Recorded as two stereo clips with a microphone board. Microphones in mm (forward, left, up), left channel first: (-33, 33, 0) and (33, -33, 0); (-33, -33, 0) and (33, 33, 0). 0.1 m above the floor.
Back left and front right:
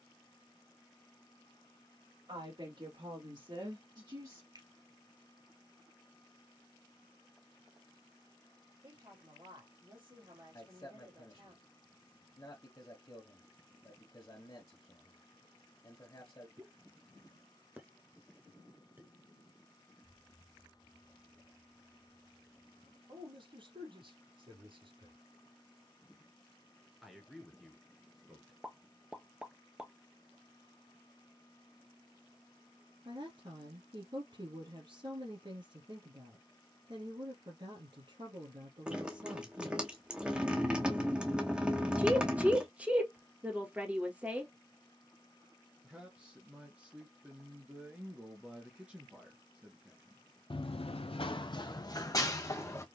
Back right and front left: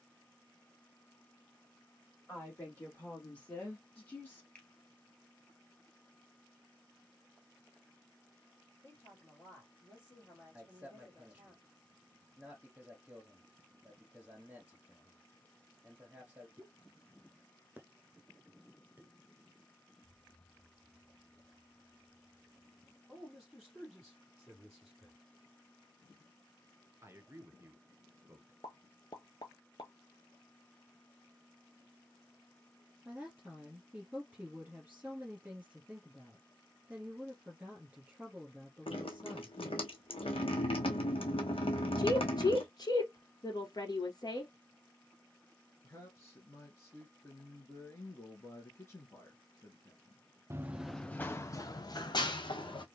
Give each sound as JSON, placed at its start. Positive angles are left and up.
{"t": 2.3, "sound": "a woman speaking", "azimuth_deg": -65, "distance_m": 3.0}
{"t": 4.5, "sound": "a finger snap", "azimuth_deg": -60, "distance_m": 1.8}
{"t": 8.8, "sound": "a woman speaking", "azimuth_deg": -90, "distance_m": 2.5}
{"t": 10.5, "sound": "a man speaking", "azimuth_deg": 110, "distance_m": 1.5}
{"t": 16.6, "sound": "a pop", "azimuth_deg": 5, "distance_m": 1.0}
{"t": 20.0, "sound": "an explosion", "azimuth_deg": -70, "distance_m": 1.9}
{"t": 23.1, "sound": "a man speaking", "azimuth_deg": -50, "distance_m": 3.0}
{"t": 27.0, "sound": "a man speaking", "azimuth_deg": 40, "distance_m": 1.4}
{"t": 28.6, "sound": "a pop", "azimuth_deg": -120, "distance_m": 0.6}
{"t": 33.0, "sound": "a woman speaking", "azimuth_deg": -35, "distance_m": 2.5}
{"t": 38.9, "sound": "dripping", "azimuth_deg": -125, "distance_m": 1.2}
{"t": 42.0, "sound": "a woman speaking", "azimuth_deg": -115, "distance_m": 1.6}
{"t": 45.8, "sound": "a man speaking", "azimuth_deg": -105, "distance_m": 1.3}
{"t": 50.5, "sound": "running footsteps", "azimuth_deg": 105, "distance_m": 0.6}